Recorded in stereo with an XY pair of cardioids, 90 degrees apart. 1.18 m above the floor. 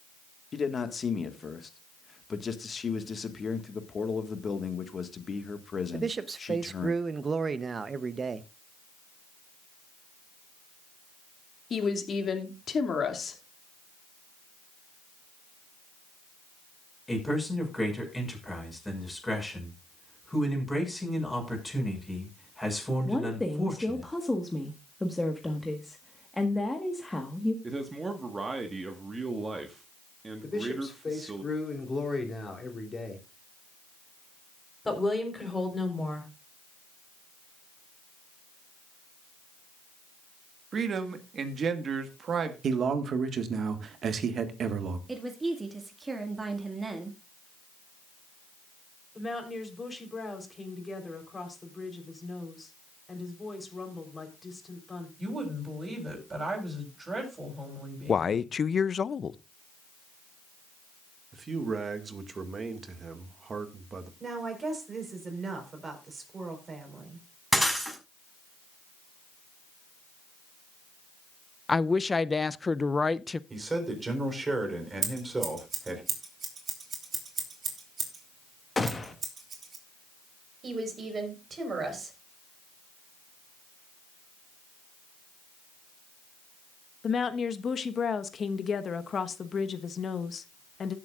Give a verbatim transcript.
She did not see me at first, but just as she was disappearing through the portal of the building which was to be her prison, the bishop's face turned. grew in glory now every day. He was even timorous. A person of greater enterprise than discretion, who in embracing an opportunity has formed One an unfortunate... One thing still puzzles me, observed Dantes, and that is how you... It has more variety of real life and the greater... The bishop's face facil- grew in glory now every day. But William could hold no more. Freedom engenders pride. He longed for riches now as he had ever longed. It was easy to secure and bind him then. The mountaineer's bushy brows came together across the bridge of his nose, and his voice rumbled like distant thunder. You wouldn't believe it, but I was a dreadful homely being. Why, two years old? The few rags which remained to him, hardened by the... Now I guess this is enough about the squirrel family. I wish I'd asked her to write to... He said that General Sheridan and himself had... He was even timorous. The mountaineer's bushy brows came together across the bridge of his nose, and...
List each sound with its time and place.
0.5 s a man speaking: 40° left, 1.6 m
5.9 s a man speaking: 45° right, 0.8 m
11.7 s a woman speaking: 50° left, 2.5 m
17.1 s a man speaking: 10° left, 6 m
23.1 s a woman speaking: 10° left, 1.5 m
27.6 s a man speaking: 30° right, 1.5 m
30.4 s a man speaking: 30° left, 3.5 m
34.9 s a woman speaking: 15° left, 4 m
40.7 s a man speaking: 55° right, 1.7 m
42.6 s a man speaking: 65° right, 1.6 m
45.1 s a woman speaking: 30° right, 2 m
49.1 s a woman speaking: 25° left, 4 m
55.2 s a woman speaking: 35° right, 7.5 m
58.1 s a man speaking: 45° left, 0.5 m
61.3 s a man speaking: 45° right, 1.9 m
64.2 s a woman speaking: 40° right, 4.5 m
67.5 s breaking glass: straight ahead, 5.5 m
71.7 s a woman speaking: 25° left, 0.6 m
73.5 s a man speaking: 30° right, 4 m
75.0 s scissors: 45° right, 4 m
78.8 s a gunshot: 25° left, 2.0 m
80.6 s a woman speaking: 50° right, 4.5 m
87.0 s a woman speaking: 50° left, 1.3 m